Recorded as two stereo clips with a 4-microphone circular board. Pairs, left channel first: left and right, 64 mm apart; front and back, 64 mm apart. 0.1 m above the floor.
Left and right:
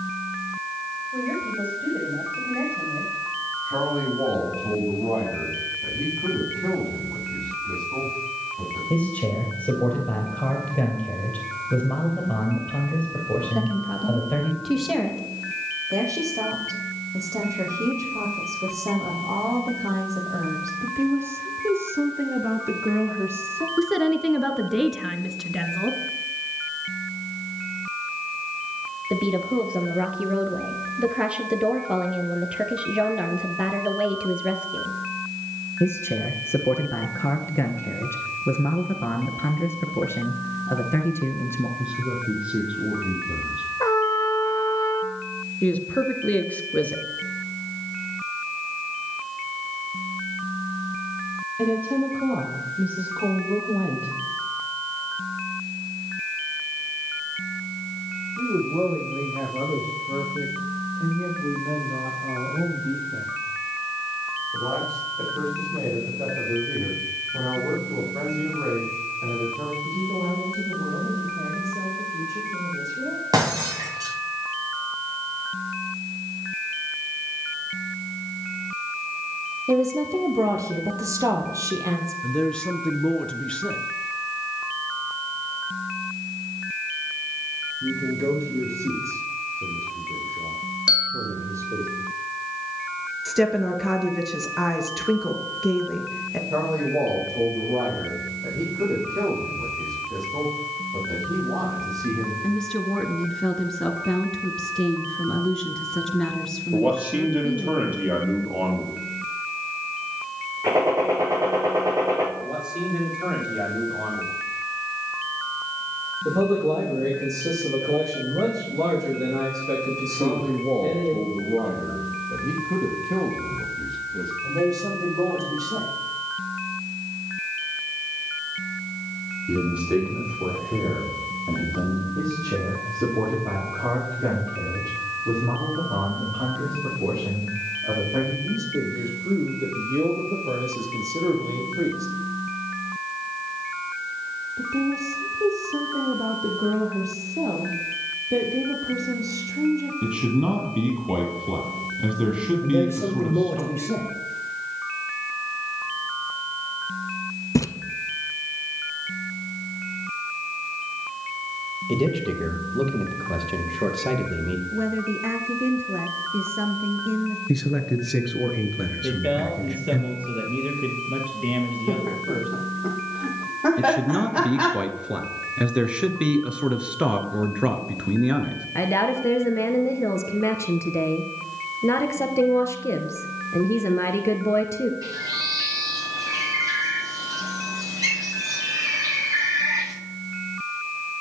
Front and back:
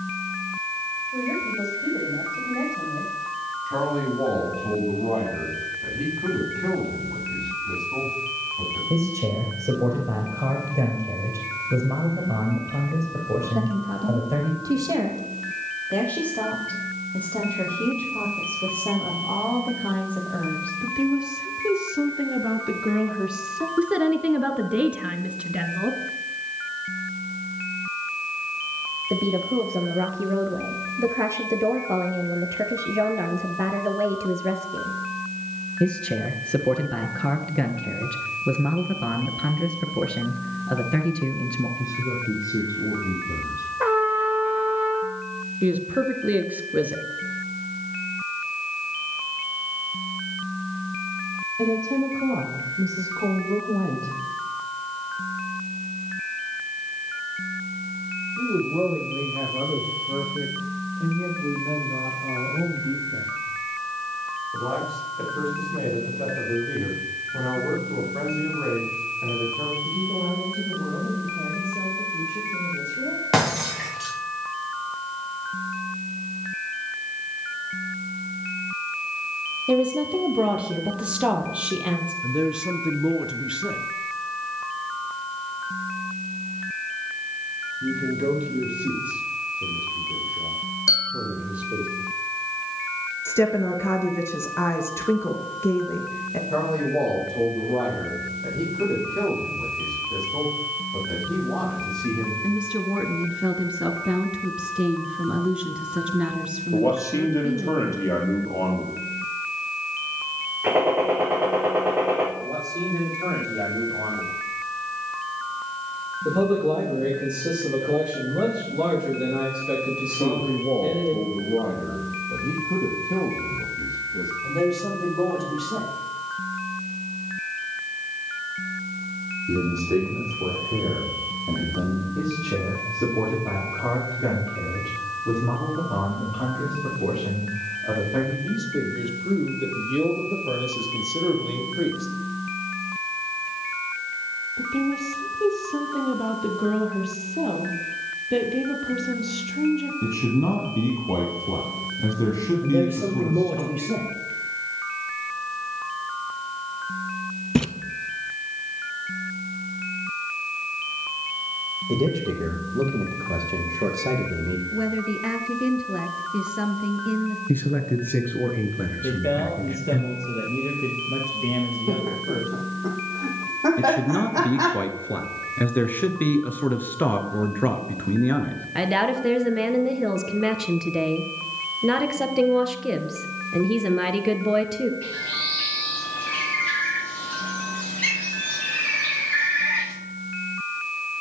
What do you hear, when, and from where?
1.1 s a woman speaking: 30° right, 5.5 m
3.7 s a man speaking: 90° right, 9 m
8.9 s a man speaking: 155° left, 3 m
13.6 s a woman speaking: 175° right, 3 m
15.9 s a woman speaking: 65° right, 4 m
20.8 s a woman speaking: 110° right, 2 m
23.8 s a woman speaking: 175° right, 1.4 m
29.1 s a woman speaking: 160° right, 1.7 m
35.8 s a man speaking: 70° left, 1.4 m
41.8 s a man speaking: 20° right, 4.5 m
43.8 s a trumpet: 120° left, 1.2 m
45.6 s a woman speaking: 140° left, 1.3 m
51.6 s a woman speaking: 150° right, 4 m
58.4 s a man speaking: 125° right, 3.5 m
64.5 s a man speaking: 85° right, 7 m
69.8 s a woman speaking: 55° right, 6.5 m
73.3 s breaking glass: 90° right, 7.5 m
79.7 s a woman speaking: 110° right, 2.5 m
82.2 s a man speaking: 135° left, 1.1 m
87.8 s a man speaking: 115° right, 3.5 m
90.9 s a bell: 15° right, 2.5 m
93.2 s a woman speaking: straight ahead, 2.0 m
96.5 s a man speaking: 80° right, 6.5 m
102.4 s a woman speaking: 150° left, 1.5 m
106.7 s a man speaking: 25° right, 3.5 m
110.6 s a gunshot: 115° right, 5 m
112.4 s a man speaking: 165° right, 4.5 m
116.2 s a man speaking: 105° right, 7 m
120.1 s a man speaking: 25° right, 2.5 m
124.4 s a man speaking: 90° right, 5.5 m
129.5 s a man speaking: 155° right, 5.5 m
132.2 s a man speaking: 80° right, 8.5 m
138.4 s a man speaking: 90° right, 3 m
144.6 s a woman speaking: 85° right, 2.5 m
150.0 s a man speaking: 15° right, 3.5 m
152.6 s a man speaking: 125° left, 1.7 m
157.6 s a splash: 80° left, 0.8 m
161.9 s a man speaking: straight behind, 2.5 m
164.7 s a woman speaking: 110° right, 1.5 m
167.5 s a man speaking: 5° left, 1.6 m
169.0 s a man speaking: 25° right, 2.5 m
171.9 s laughter: 160° right, 4 m
173.8 s a man speaking: 30° right, 1.4 m
178.8 s a woman speaking: 100° left, 1.7 m
185.0 s a bird: 65° right, 6 m